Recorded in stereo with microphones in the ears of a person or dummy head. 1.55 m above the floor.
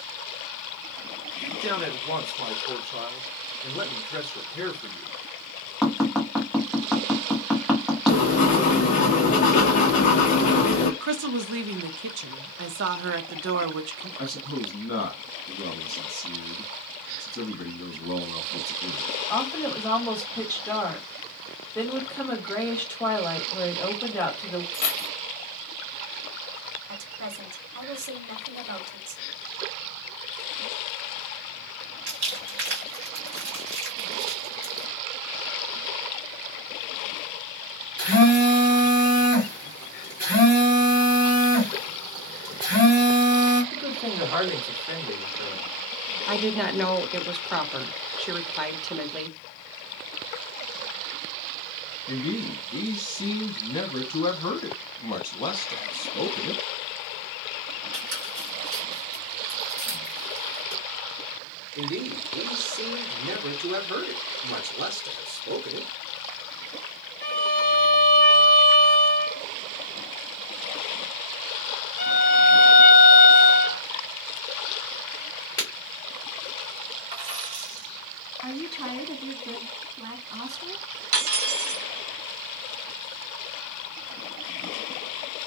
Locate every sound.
1.4 s a man speaking: 45° left (ahead or behind), 1.2 m
5.8 s tapping: centre (ahead or behind), 0.7 m
8.1 s writing: 35° left (ahead or behind), 0.5 m
11.0 s a woman speaking: 65° right (ahead or behind), 0.5 m
14.2 s a man speaking: 45° left (ahead or behind), 1.3 m
19.3 s a woman speaking: 10° left (ahead or behind), 1.1 m
24.7 s keys jangling: 50° left (ahead or behind), 0.8 m
26.9 s a woman speaking: 80° right, 0.9 m
32.1 s crumpling: 45° right (ahead or behind), 1.2 m
38.0 s a phone buzzing: 15° right (ahead or behind), 1.1 m
43.7 s a man speaking: 10° right (ahead or behind), 0.9 m
46.3 s a woman speaking: centre (ahead or behind), 0.6 m
52.1 s a man speaking: 30° left (ahead or behind), 1.0 m
57.9 s a squeak: 45° right (ahead or behind), 1.0 m
61.8 s a man speaking: 60° right (ahead or behind), 0.8 m
67.2 s a violin: 20° left (ahead or behind), 1.1 m
72.0 s a violin: 50° left (ahead or behind), 0.9 m
75.6 s breaking glass: 15° left (ahead or behind), 1.2 m
77.1 s a dropped coin: 35° right (ahead or behind), 1.2 m
78.4 s a woman speaking: 25° right (ahead or behind), 1.4 m
81.1 s cutlery clinking: 50° right (ahead or behind), 1.2 m